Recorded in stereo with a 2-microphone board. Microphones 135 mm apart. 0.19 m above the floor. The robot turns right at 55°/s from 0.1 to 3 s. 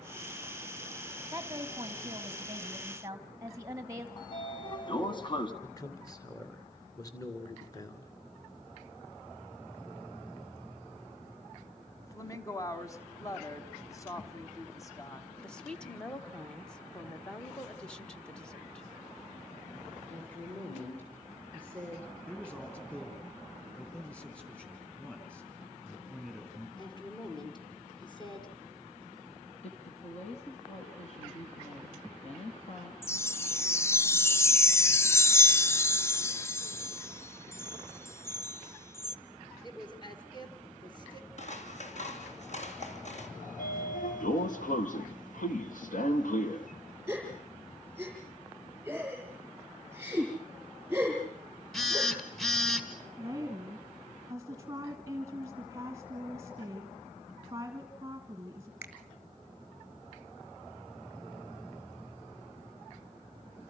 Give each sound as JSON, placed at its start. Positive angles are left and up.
{"t": 1.3, "sound": "a woman speaking", "azimuth_deg": -135, "distance_m": 1.2}
{"t": 4.2, "sound": "a sliding door", "side_deg": 35, "distance_m": 1.6}
{"t": 5.6, "sound": "a man speaking", "side_deg": 25, "distance_m": 2.5}
{"t": 12.0, "sound": "a woman speaking", "side_deg": 25, "distance_m": 1.4}
{"t": 15.4, "sound": "a woman speaking", "side_deg": 5, "distance_m": 1.1}
{"t": 20.1, "sound": "a woman speaking", "side_deg": 10, "distance_m": 3.5}
{"t": 22.3, "sound": "a man speaking", "side_deg": 10, "distance_m": 4.0}
{"t": 26.8, "sound": "a woman speaking", "side_deg": 35, "distance_m": 4.0}
{"t": 29.6, "sound": "a woman speaking", "side_deg": 50, "distance_m": 2.5}
{"t": 33.0, "sound": "a chime", "side_deg": 20, "distance_m": 0.7}
{"t": 39.6, "sound": "a woman speaking", "side_deg": 35, "distance_m": 3.0}
{"t": 41.4, "sound": "scissors", "side_deg": 55, "distance_m": 2.5}
{"t": 43.4, "sound": "a sliding door", "side_deg": 70, "distance_m": 1.6}
{"t": 47.1, "sound": "a gasp", "side_deg": -10, "distance_m": 5.0}
{"t": 51.7, "sound": "a phone buzzing", "side_deg": 0, "distance_m": 1.6}
{"t": 53.2, "sound": "a woman speaking", "side_deg": -20, "distance_m": 1.7}
{"t": 58.8, "sound": "a finger snap", "side_deg": -10, "distance_m": 1.7}